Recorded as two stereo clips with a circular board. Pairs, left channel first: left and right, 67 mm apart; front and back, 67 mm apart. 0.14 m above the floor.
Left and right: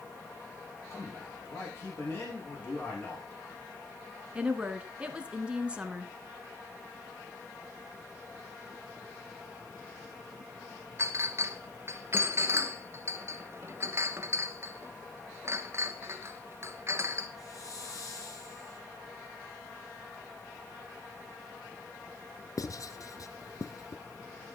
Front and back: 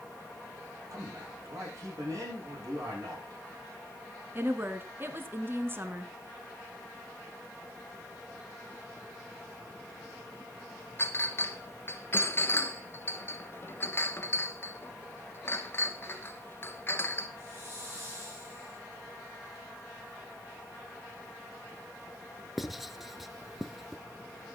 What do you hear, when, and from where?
0.9 s a man speaking: 140° left, 8 m
4.3 s a woman speaking: 150° right, 1.5 m
11.0 s a clink: 50° right, 1.1 m
17.4 s a hiss: 125° left, 6.5 m
22.6 s writing: 90° left, 0.8 m